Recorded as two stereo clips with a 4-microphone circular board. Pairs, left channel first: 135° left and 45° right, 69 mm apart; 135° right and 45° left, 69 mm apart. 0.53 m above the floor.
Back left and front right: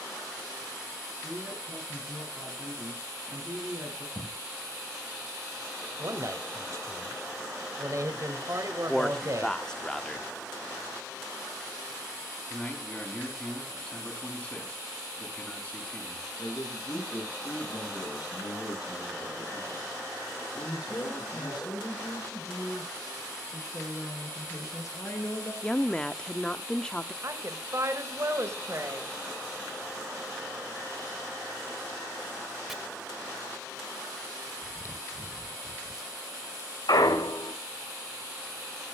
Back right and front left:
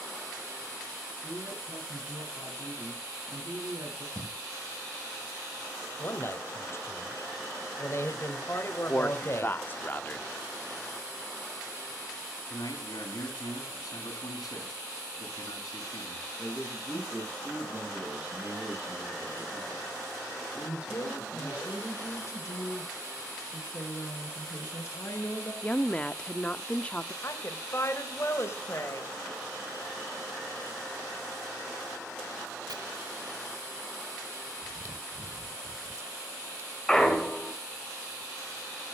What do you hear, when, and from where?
1.2 s a woman speaking: 15° left, 6.5 m
4.2 s an explosion: straight ahead, 9 m
6.0 s a man speaking: 85° right, 2 m
8.9 s a man speaking: 155° right, 1.2 m
12.5 s a man speaking: 155° right, 4.5 m
16.4 s a man speaking: 115° left, 5.5 m
20.6 s a woman speaking: straight behind, 6 m
25.6 s a woman speaking: 170° right, 0.7 m
27.2 s a woman speaking: 90° right, 3 m
32.7 s chopping: 40° left, 1.5 m
34.6 s chewing: 90° left, 1.2 m
36.9 s a clunk: 140° left, 1.6 m